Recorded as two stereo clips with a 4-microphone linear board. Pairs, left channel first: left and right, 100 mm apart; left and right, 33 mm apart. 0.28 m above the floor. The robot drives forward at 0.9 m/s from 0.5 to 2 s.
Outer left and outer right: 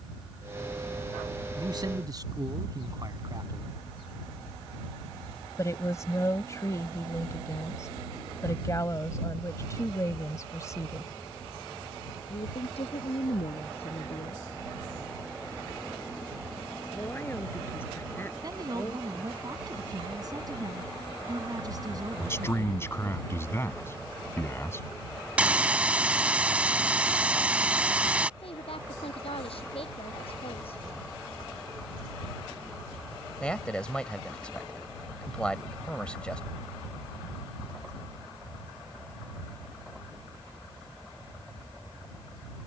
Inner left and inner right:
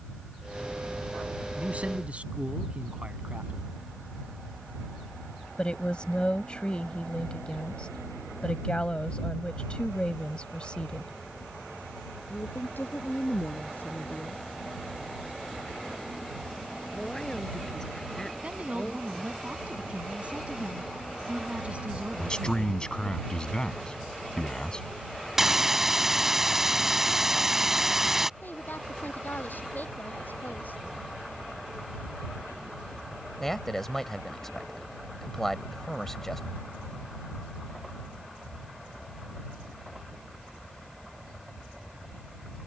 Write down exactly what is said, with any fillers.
"Will you send me to school?" he inquired craftily. But it was no tree he leant against, but a gallows on which two ravens were seated. "You will think differently in the morning, Prometheus." "Oh, I don't think he's like that." Then the old woman went back to the king and said to him, seeing that his bewildered... "What strange craft is that?" he asked. I was about to say goodbye with Snake like its face. They acted as might have been expected, complied with the former suggestion.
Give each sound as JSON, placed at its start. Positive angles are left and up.
{"t": 1.6, "sound": "a man speaking", "side_deg": -50}
{"t": 5.6, "sound": "a woman speaking", "side_deg": 35}
{"t": 12.3, "sound": "a woman speaking", "side_deg": 85}
{"t": 16.9, "sound": "a woman speaking", "side_deg": 25}
{"t": 18.4, "sound": "a woman speaking", "side_deg": -45}
{"t": 22.2, "sound": "a man speaking", "side_deg": 25}
{"t": 25.4, "sound": "a hiss", "side_deg": -15}
{"t": 28.4, "sound": "a woman speaking", "side_deg": 70}
{"t": 33.4, "sound": "a man speaking", "side_deg": 10}